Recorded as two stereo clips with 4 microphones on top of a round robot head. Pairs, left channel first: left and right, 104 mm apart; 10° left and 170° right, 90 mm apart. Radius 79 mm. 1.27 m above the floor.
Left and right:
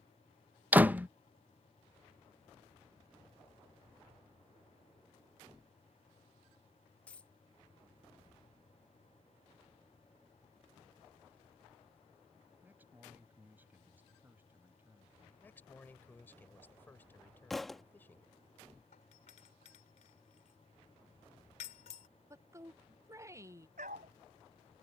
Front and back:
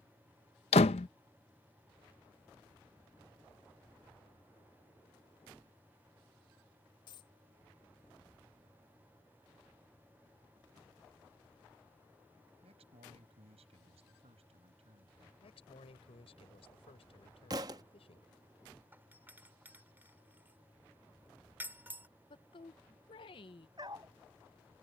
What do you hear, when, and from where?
0.7 s a door slam: 15° right
7.1 s a dropped coin: 15° left
12.6 s a man speaking: 165° right
15.4 s a man speaking: 20° left
17.5 s a thud: straight behind
18.9 s a doorbell: 120° left
22.3 s a woman speaking: 30° right
23.8 s a dog barking: 110° right